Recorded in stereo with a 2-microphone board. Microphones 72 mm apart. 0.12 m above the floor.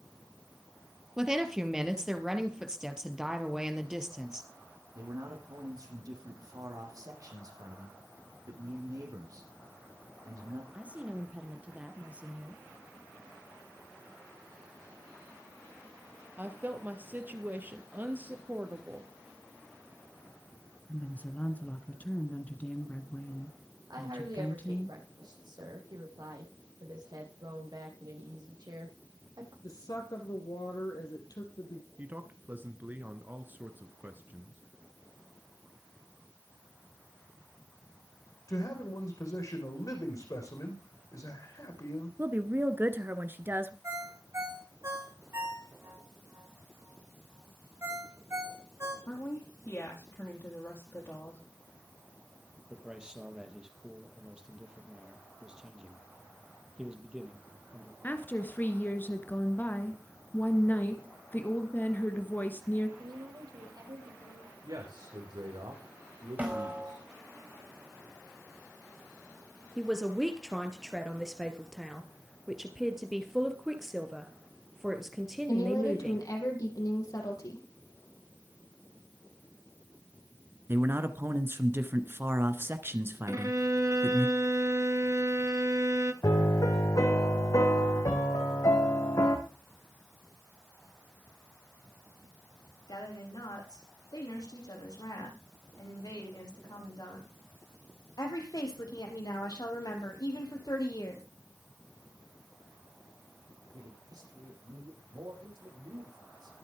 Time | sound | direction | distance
1.2 | a woman speaking | 10° right (ahead or behind) | 2.5 m
5.0 | a man speaking | 55° right (ahead or behind) | 4.5 m
10.7 | a woman speaking | 20° right (ahead or behind) | 3 m
16.4 | a woman speaking | 30° right (ahead or behind) | 2.5 m
20.9 | a woman speaking | 25° left (ahead or behind) | 1.2 m
23.9 | a woman speaking | 80° right | 5 m
29.6 | a woman speaking | 60° left (ahead or behind) | 3 m
32.0 | a man speaking | 25° right (ahead or behind) | 1.9 m
38.5 | a man speaking | 50° left (ahead or behind) | 5 m
42.2 | a woman speaking | 30° right (ahead or behind) | 1.3 m
43.8 | a ringtone | 45° right (ahead or behind) | 4.5 m
49.1 | a woman speaking | 40° left (ahead or behind) | 4 m
52.7 | a man speaking | 10° right (ahead or behind) | 3 m
58.0 | a woman speaking | 25° left (ahead or behind) | 1.9 m
63.0 | a woman speaking | 70° right (ahead or behind) | 4.5 m
64.6 | a man speaking | 80° right | 7.5 m
66.4 | a snare drum | 20° right (ahead or behind) | 5 m
69.8 | a man speaking | 5° right (ahead or behind) | 2 m
75.5 | a woman speaking | 55° left (ahead or behind) | 5 m
80.7 | a man speaking | 35° right (ahead or behind) | 1.6 m
83.3 | a violin | 45° right (ahead or behind) | 1.0 m
86.2 | a piano | 60° left (ahead or behind) | 2.5 m
92.9 | a woman speaking | 75° left (ahead or behind) | 8.5 m
98.2 | a woman speaking | 65° left (ahead or behind) | 4 m
103.7 | a man speaking | 75° right (ahead or behind) | 6.5 m